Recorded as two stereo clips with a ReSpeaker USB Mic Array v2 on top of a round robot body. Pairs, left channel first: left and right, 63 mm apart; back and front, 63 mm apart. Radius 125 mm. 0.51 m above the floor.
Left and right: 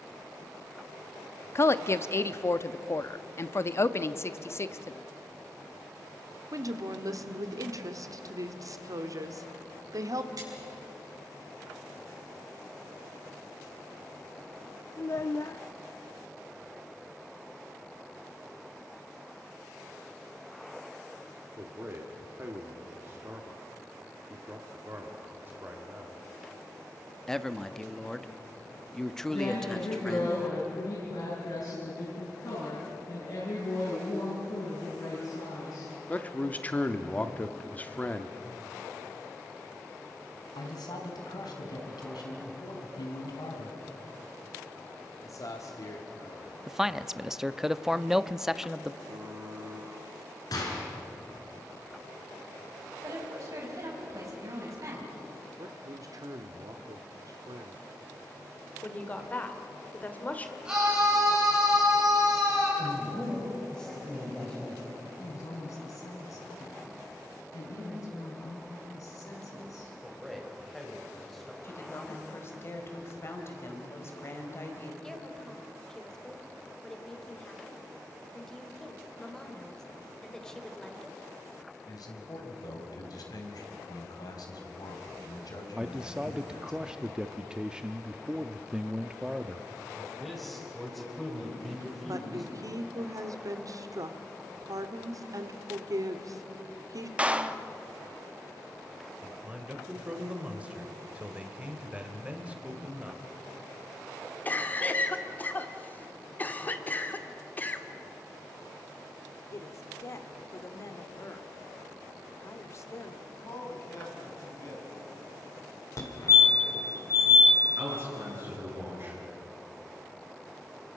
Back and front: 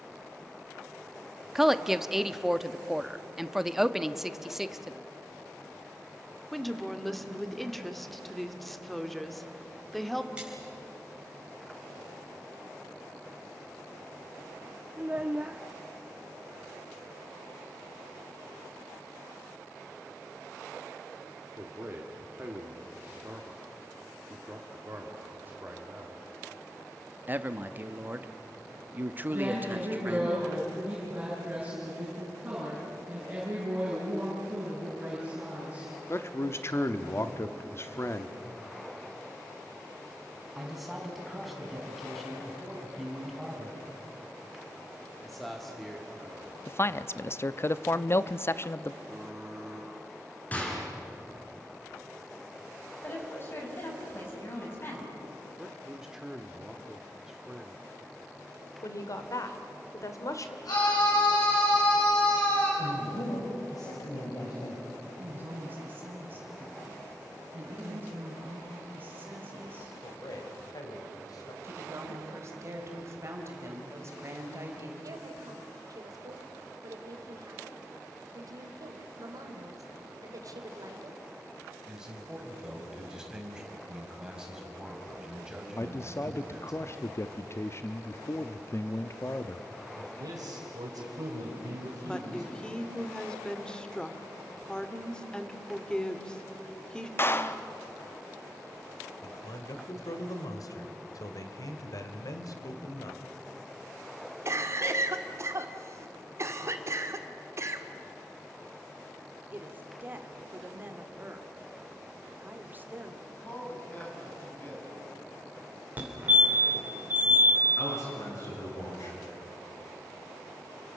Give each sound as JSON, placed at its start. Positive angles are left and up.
{"t": 1.6, "sound": "a woman speaking", "azimuth_deg": 80, "distance_m": 1.0}
{"t": 6.5, "sound": "a woman speaking", "azimuth_deg": -90, "distance_m": 1.8}
{"t": 10.4, "sound": "a splash", "azimuth_deg": -75, "distance_m": 6.0}
{"t": 15.0, "sound": "a child speaking", "azimuth_deg": 65, "distance_m": 0.5}
{"t": 21.6, "sound": "a man speaking", "azimuth_deg": -50, "distance_m": 2.0}
{"t": 27.3, "sound": "a man speaking", "azimuth_deg": 15, "distance_m": 1.2}
{"t": 29.3, "sound": "a woman speaking", "azimuth_deg": 65, "distance_m": 9.0}
{"t": 36.1, "sound": "a man speaking", "azimuth_deg": 150, "distance_m": 1.4}
{"t": 40.5, "sound": "a man speaking", "azimuth_deg": 90, "distance_m": 4.5}
{"t": 45.2, "sound": "a man speaking", "azimuth_deg": 95, "distance_m": 2.0}
{"t": 46.7, "sound": "a man speaking", "azimuth_deg": -170, "distance_m": 0.8}
{"t": 49.1, "sound": "typing on a keyboard", "azimuth_deg": -95, "distance_m": 6.5}
{"t": 50.5, "sound": "a gunshot", "azimuth_deg": 115, "distance_m": 4.5}
{"t": 53.0, "sound": "a woman speaking", "azimuth_deg": -130, "distance_m": 5.0}
{"t": 55.6, "sound": "a man speaking", "azimuth_deg": -80, "distance_m": 1.4}
{"t": 58.8, "sound": "a woman speaking", "azimuth_deg": 155, "distance_m": 2.0}
{"t": 60.6, "sound": "a scream", "azimuth_deg": -165, "distance_m": 5.5}
{"t": 62.8, "sound": "a man speaking", "azimuth_deg": 165, "distance_m": 4.5}
{"t": 65.2, "sound": "a woman speaking", "azimuth_deg": 60, "distance_m": 6.5}
{"t": 70.0, "sound": "a man speaking", "azimuth_deg": 180, "distance_m": 4.0}
{"t": 71.6, "sound": "a woman speaking", "azimuth_deg": 40, "distance_m": 4.0}
{"t": 75.0, "sound": "a woman speaking", "azimuth_deg": 10, "distance_m": 3.0}
{"t": 81.9, "sound": "a man speaking", "azimuth_deg": 80, "distance_m": 4.0}
{"t": 85.8, "sound": "a man speaking", "azimuth_deg": -165, "distance_m": 1.0}
{"t": 90.0, "sound": "a man speaking", "azimuth_deg": 0, "distance_m": 4.0}
{"t": 92.1, "sound": "a woman speaking", "azimuth_deg": -105, "distance_m": 1.8}
{"t": 97.2, "sound": "a clap", "azimuth_deg": -155, "distance_m": 1.2}
{"t": 99.2, "sound": "a man speaking", "azimuth_deg": -160, "distance_m": 2.5}
{"t": 104.5, "sound": "a cough", "azimuth_deg": 30, "distance_m": 2.0}
{"t": 109.5, "sound": "a woman speaking", "azimuth_deg": 55, "distance_m": 1.8}
{"t": 113.3, "sound": "a man speaking", "azimuth_deg": 120, "distance_m": 6.0}
{"t": 116.0, "sound": "a fire alarm", "azimuth_deg": 60, "distance_m": 3.5}
{"t": 117.8, "sound": "a man speaking", "azimuth_deg": -145, "distance_m": 8.0}